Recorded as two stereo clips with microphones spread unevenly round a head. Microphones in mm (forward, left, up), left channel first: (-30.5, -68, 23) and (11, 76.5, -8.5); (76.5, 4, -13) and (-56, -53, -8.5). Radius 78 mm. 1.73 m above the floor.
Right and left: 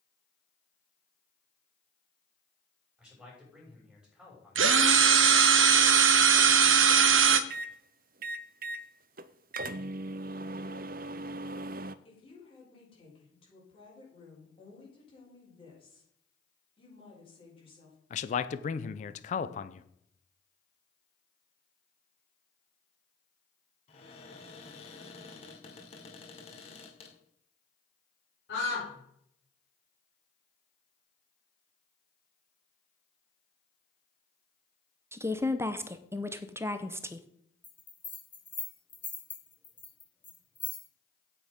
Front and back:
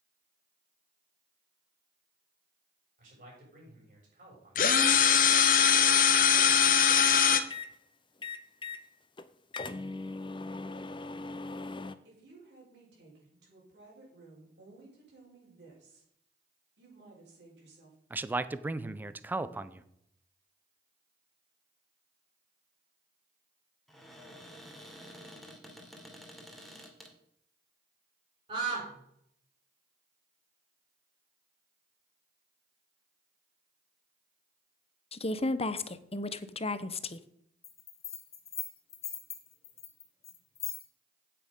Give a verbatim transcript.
If you had me taken to a private room only to tell me this, you might have saved yourself. I should like to bring him here to call upon you. She gave him a basket in which were the dragon's teeth.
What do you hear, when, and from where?
3.0 s a man speaking: 160° left, 6.5 m
4.5 s a drill: 60° left, 0.8 m
7.5 s a microwave: 65° left, 0.5 m
12.1 s a woman speaking: 160° right, 6 m
18.1 s a man speaking: 85° right, 0.7 m
23.9 s a cupboard door: 70° right, 2.5 m
28.5 s a scream: 110° right, 4.5 m
35.1 s a woman speaking: 5° right, 0.7 m
37.6 s a bell: 25° right, 1.5 m